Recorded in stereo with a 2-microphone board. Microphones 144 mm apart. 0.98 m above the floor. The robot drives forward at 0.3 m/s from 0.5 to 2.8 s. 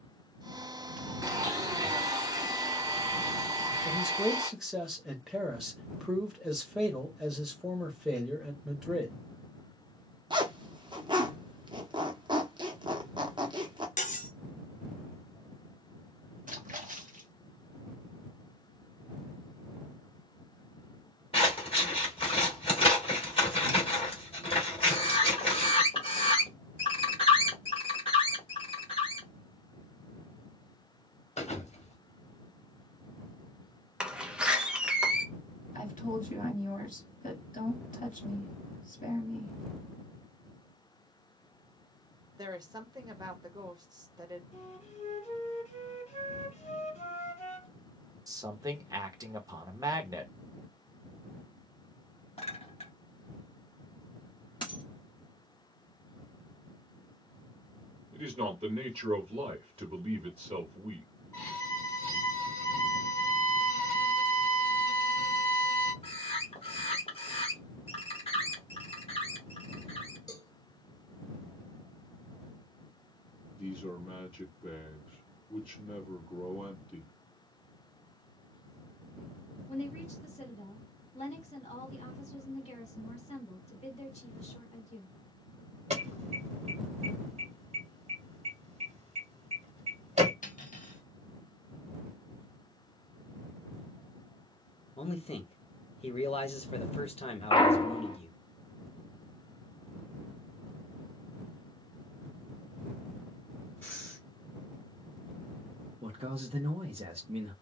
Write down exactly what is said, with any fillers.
But his great success at Paris proved as fatal as his former failure at Madrid. Told you I'm yours, but don't touch me. Spare me. There is something about the ghosts that it... Something acting upon a magnet. It is not the nature of life to believe itself weak. These are magic bags, which never grow empty. When they reached the citadel, Lennox and all the officers in the garrison were assembled to bid their chief a short adieu. Only think, he realizes for the first time how it has wounded you. What causes the noise? Asked Mina.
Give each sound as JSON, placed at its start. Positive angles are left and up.
{"t": 1.2, "sound": "a blender", "side_deg": -25, "distance_m": 0.7}
{"t": 3.9, "sound": "a man speaking", "side_deg": -5, "distance_m": 0.9}
{"t": 10.3, "sound": "a zipper", "side_deg": -35, "distance_m": 0.8}
{"t": 14.0, "sound": "cutlery clinking", "side_deg": 75, "distance_m": 0.7}
{"t": 16.5, "sound": "a splash", "side_deg": -85, "distance_m": 0.8}
{"t": 21.3, "sound": "scissors", "side_deg": 45, "distance_m": 1.8}
{"t": 24.9, "sound": "a bird", "side_deg": 45, "distance_m": 1.4}
{"t": 31.4, "sound": "a thud", "side_deg": 55, "distance_m": 0.8}
{"t": 34.0, "sound": "a door slam", "side_deg": -5, "distance_m": 0.6}
{"t": 35.7, "sound": "a woman speaking", "side_deg": 70, "distance_m": 2.0}
{"t": 42.4, "sound": "a woman speaking", "side_deg": -30, "distance_m": 0.9}
{"t": 44.5, "sound": "a flute", "side_deg": 55, "distance_m": 1.3}
{"t": 48.3, "sound": "a man speaking", "side_deg": -25, "distance_m": 0.9}
{"t": 52.4, "sound": "a clink", "side_deg": 50, "distance_m": 1.3}
{"t": 54.6, "sound": "a dropped coin", "side_deg": 35, "distance_m": 1.8}
{"t": 58.1, "sound": "a man speaking", "side_deg": -40, "distance_m": 1.4}
{"t": 61.3, "sound": "a violin", "side_deg": 20, "distance_m": 1.9}
{"t": 66.0, "sound": "a bird", "side_deg": 45, "distance_m": 1.3}
{"t": 70.3, "sound": "a cowbell", "side_deg": 25, "distance_m": 0.9}
{"t": 73.6, "sound": "a man speaking", "side_deg": 40, "distance_m": 1.6}
{"t": 79.7, "sound": "a woman speaking", "side_deg": 55, "distance_m": 1.7}
{"t": 85.9, "sound": "an alarm", "side_deg": -55, "distance_m": 1.6}
{"t": 90.4, "sound": "cutlery clinking", "side_deg": 75, "distance_m": 1.1}
{"t": 95.0, "sound": "a man speaking", "side_deg": 50, "distance_m": 0.7}
{"t": 97.5, "sound": "a clunk", "side_deg": 35, "distance_m": 0.6}
{"t": 103.8, "sound": "breathing", "side_deg": 15, "distance_m": 1.9}
{"t": 106.0, "sound": "a man speaking", "side_deg": -50, "distance_m": 0.7}